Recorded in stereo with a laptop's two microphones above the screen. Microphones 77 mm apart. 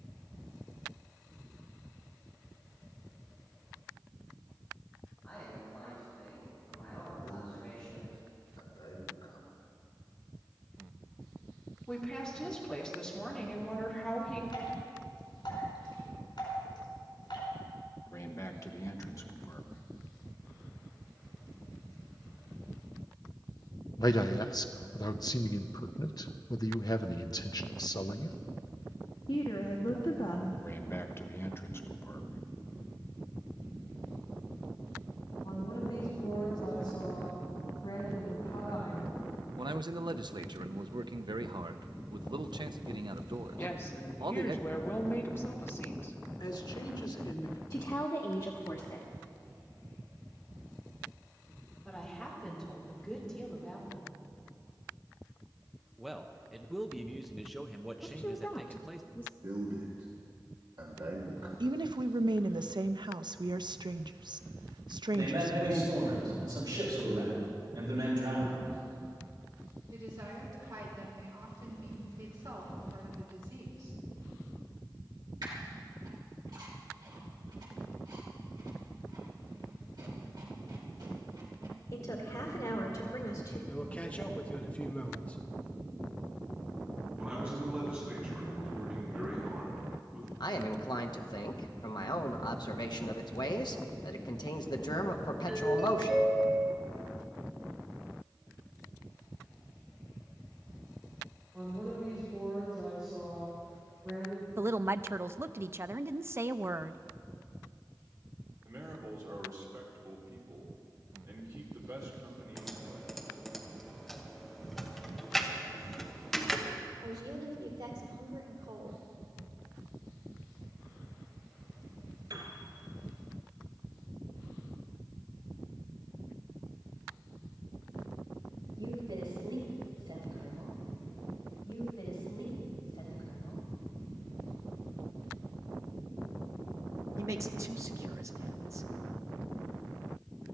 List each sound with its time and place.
5.2 s a man speaking: 20° left (ahead or behind), 4 m
7.2 s a man speaking: 75° left (ahead or behind), 4 m
11.9 s a woman speaking: 10° left (ahead or behind), 2.5 m
14.5 s dripping: 80° left, 4.5 m
18.1 s a man speaking: 45° left (ahead or behind), 1.1 m
24.0 s a man speaking: 55° left (ahead or behind), 0.6 m
29.3 s a woman speaking: 80° left, 1.3 m
30.6 s a man speaking: 30° left (ahead or behind), 1.1 m
35.4 s a woman speaking: 85° left, 6.5 m
39.6 s a man speaking: 70° right (ahead or behind), 0.6 m
43.6 s a woman speaking: 35° left (ahead or behind), 1.2 m
46.4 s a man speaking: 80° left, 1.7 m
47.7 s a woman speaking: 50° left (ahead or behind), 1.2 m
51.9 s a woman speaking: 5° left (ahead or behind), 3 m
56.0 s a man speaking: centre (ahead or behind), 0.6 m
58.0 s a woman speaking: 25° left (ahead or behind), 0.7 m
59.4 s a man speaking: 65° right (ahead or behind), 1.5 m
61.6 s a woman speaking: 70° right (ahead or behind), 0.6 m
65.1 s a man speaking: 75° right (ahead or behind), 6.5 m
69.9 s a woman speaking: 55° right (ahead or behind), 4 m
75.4 s a squeak: 60° right (ahead or behind), 2.5 m
81.9 s a woman speaking: 65° left (ahead or behind), 1.8 m
83.7 s a man speaking: 20° left (ahead or behind), 1.3 m
87.2 s a man speaking: 20° right (ahead or behind), 6.5 m
90.4 s a man speaking: 65° left (ahead or behind), 1.0 m
95.5 s a doorbell: 15° right (ahead or behind), 3 m
101.5 s a woman speaking: 15° right (ahead or behind), 3 m
104.6 s a woman speaking: 35° right (ahead or behind), 0.5 m
108.7 s a man speaking: 45° right (ahead or behind), 2.5 m
112.6 s typing on a keyboard: 5° left (ahead or behind), 1.0 m
117.0 s a woman speaking: 80° right, 3 m
122.3 s a piano: 65° right (ahead or behind), 3 m
128.8 s a woman speaking: 75° right (ahead or behind), 5.5 m
131.7 s a woman speaking: 85° left, 5 m
137.2 s a man speaking: 40° right (ahead or behind), 0.8 m